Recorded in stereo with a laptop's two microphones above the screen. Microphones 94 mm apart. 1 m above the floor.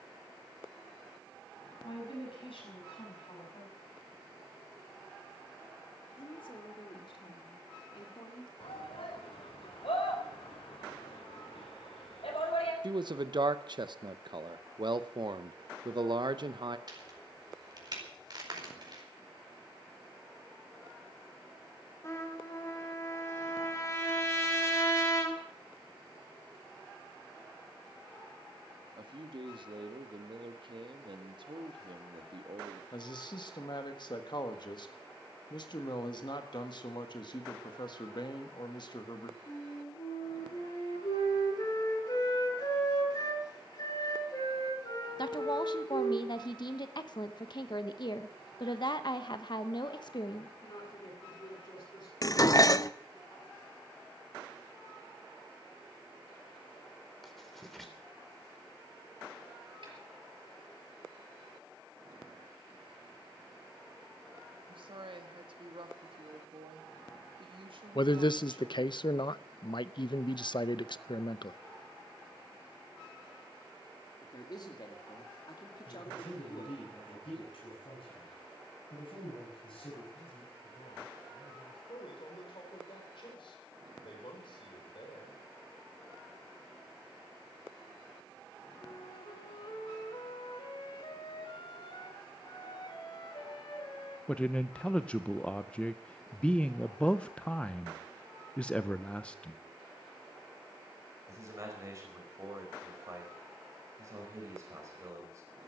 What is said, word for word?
哦，这个开始唱好的。嗯，走路都演唱了，一会。He was of a dark chestnut color, well formed, with a large and high. A few days later, the miller came and told him that the old... As a systematic psychologist, Mister Mill has not done so much as either Professor Bain or Mister Herbert. Doctor Walsh informed me that he deemed it excellent for canker in the ear, but of that I have had no experience. Not that I can do it justice. Sorry I had to be rough with you, old boy. Whether this is the case or not might even be decided experimentally. If there isn't anything, I can pitch out a little wood. Indeed that they beat it to a frontier. But if anyone considered eating it again, why not put it on the top of that chest? They won't see it there. But an intelligible object, being above time, is everlasting. As his imagination looked forward to the fight, he saw hideous possibilities.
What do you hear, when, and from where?
1.8 s a woman speaking: 70° left (ahead or behind), 6 m
6.2 s a woman speaking: 65° left (ahead or behind), 2.5 m
8.6 s a shout: 85° left, 4.5 m
12.8 s a man speaking: 55° right (ahead or behind), 0.8 m
16.9 s a crack: 45° right (ahead or behind), 4.5 m
22.0 s a trumpet: 30° left (ahead or behind), 1.9 m
29.0 s a man speaking: 60° right (ahead or behind), 1.5 m
32.9 s a man speaking: 50° left (ahead or behind), 1.4 m
39.5 s a flute: 50° left (ahead or behind), 8 m
45.2 s a woman speaking: 50° left (ahead or behind), 1.2 m
50.6 s a woman speaking: 55° left (ahead or behind), 8 m
52.2 s dishes clattering: 40° left (ahead or behind), 0.6 m
57.2 s writing: 5° left (ahead or behind), 3 m
59.8 s a snare drum: 60° right (ahead or behind), 6 m
64.7 s a woman speaking: 60° right (ahead or behind), 2 m
68.0 s a man speaking: 55° left (ahead or behind), 0.5 m
74.2 s a man speaking: 50° left (ahead or behind), 2.5 m
75.8 s a man speaking: 65° left (ahead or behind), 6 m
80.1 s a man speaking: 80° left, 7.5 m
81.9 s a man speaking: 60° left (ahead or behind), 4.5 m
88.8 s a flute: 55° left (ahead or behind), 2.5 m
94.3 s a man speaking: 15° left (ahead or behind), 0.6 m
101.3 s a man speaking: 35° right (ahead or behind), 4.5 m